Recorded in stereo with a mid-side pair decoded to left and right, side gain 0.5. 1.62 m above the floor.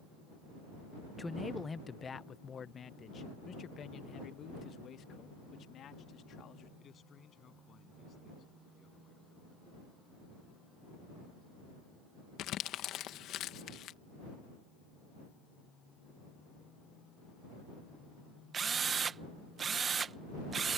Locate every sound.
1.2 s a man speaking: 10° left; by 6.7 s 60° left
6.8 s a man speaking: 45° left
12.4 s crumpling: 65° left
18.5 s a drill: 45° right